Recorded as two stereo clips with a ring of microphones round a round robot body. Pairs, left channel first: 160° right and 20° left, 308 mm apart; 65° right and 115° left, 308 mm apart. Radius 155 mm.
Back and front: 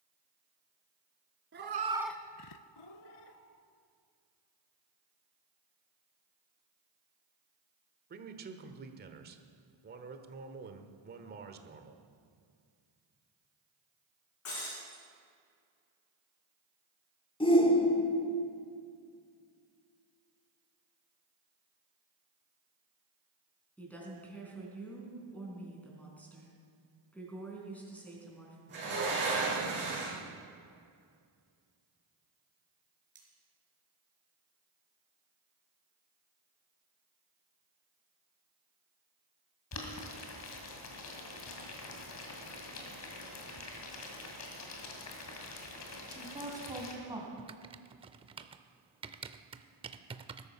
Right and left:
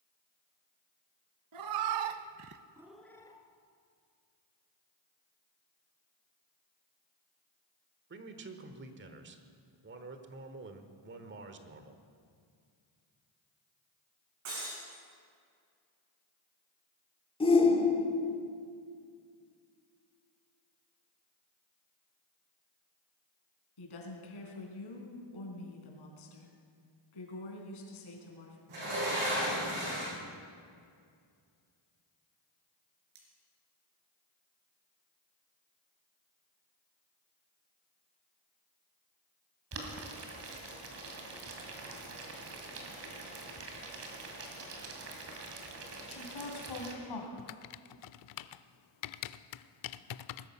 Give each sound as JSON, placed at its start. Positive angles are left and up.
{"t": 1.5, "sound": "a cat meowing", "azimuth_deg": 80, "distance_m": 1.2}
{"t": 8.1, "sound": "a man speaking", "azimuth_deg": 70, "distance_m": 1.3}
{"t": 14.4, "sound": "breaking glass", "azimuth_deg": 155, "distance_m": 6.5}
{"t": 17.4, "sound": "a shout", "azimuth_deg": -110, "distance_m": 1.4}
{"t": 23.8, "sound": "a woman speaking", "azimuth_deg": -70, "distance_m": 4.0}
{"t": 28.7, "sound": "a sliding door", "azimuth_deg": 80, "distance_m": 7.5}
{"t": 33.1, "sound": "cutlery clinking", "azimuth_deg": 90, "distance_m": 3.5}
{"t": 39.7, "sound": "boiling", "azimuth_deg": 160, "distance_m": 2.0}
{"t": 46.1, "sound": "a woman speaking", "azimuth_deg": -55, "distance_m": 3.5}
{"t": 47.4, "sound": "typing on a keyboard", "azimuth_deg": -50, "distance_m": 0.5}